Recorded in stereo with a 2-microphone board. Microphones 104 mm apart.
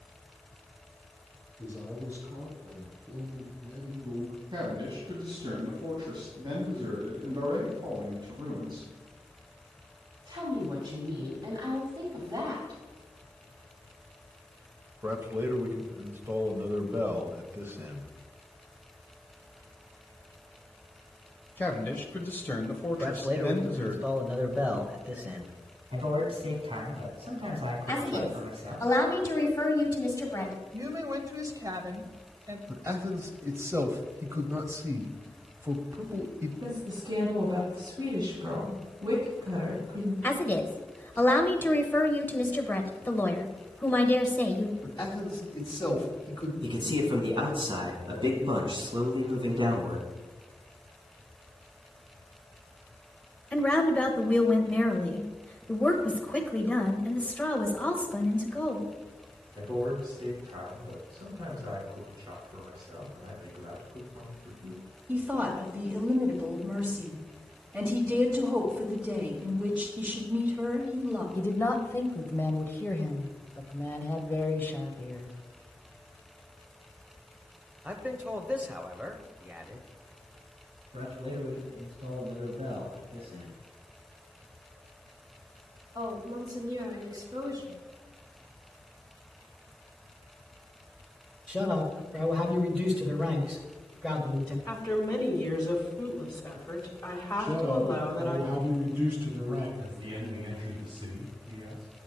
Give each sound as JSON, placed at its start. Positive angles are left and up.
{"t": 1.6, "sound": "a man speaking", "side_deg": -20, "distance_m": 3.5}
{"t": 4.5, "sound": "a man speaking", "side_deg": -45, "distance_m": 2.5}
{"t": 10.3, "sound": "a woman speaking", "side_deg": -45, "distance_m": 1.9}
{"t": 15.0, "sound": "a man speaking", "side_deg": -20, "distance_m": 1.0}
{"t": 21.6, "sound": "a man speaking", "side_deg": 20, "distance_m": 0.9}
{"t": 23.0, "sound": "a man speaking", "side_deg": -15, "distance_m": 0.9}
{"t": 25.9, "sound": "a man speaking", "side_deg": -65, "distance_m": 3.0}
{"t": 27.9, "sound": "a woman speaking", "side_deg": 30, "distance_m": 1.9}
{"t": 30.7, "sound": "a woman speaking", "side_deg": -35, "distance_m": 1.1}
{"t": 32.7, "sound": "a man speaking", "side_deg": -25, "distance_m": 1.0}
{"t": 36.6, "sound": "a woman speaking", "side_deg": -40, "distance_m": 2.5}
{"t": 40.2, "sound": "a woman speaking", "side_deg": 20, "distance_m": 0.9}
{"t": 44.8, "sound": "a man speaking", "side_deg": 30, "distance_m": 1.5}
{"t": 46.6, "sound": "a man speaking", "side_deg": -50, "distance_m": 2.5}
{"t": 53.5, "sound": "a woman speaking", "side_deg": 15, "distance_m": 1.1}
{"t": 59.5, "sound": "a man speaking", "side_deg": -40, "distance_m": 4.5}
{"t": 65.1, "sound": "a woman speaking", "side_deg": -15, "distance_m": 1.1}
{"t": 71.3, "sound": "a woman speaking", "side_deg": 20, "distance_m": 1.0}
{"t": 77.8, "sound": "a man speaking", "side_deg": -15, "distance_m": 0.9}
{"t": 80.9, "sound": "a man speaking", "side_deg": -70, "distance_m": 4.5}
{"t": 86.0, "sound": "a woman speaking", "side_deg": -40, "distance_m": 1.9}
{"t": 91.5, "sound": "a man speaking", "side_deg": -5, "distance_m": 1.3}
{"t": 94.7, "sound": "a woman speaking", "side_deg": 20, "distance_m": 1.8}
{"t": 97.4, "sound": "a man speaking", "side_deg": -20, "distance_m": 3.5}
{"t": 99.8, "sound": "a man speaking", "side_deg": -50, "distance_m": 2.0}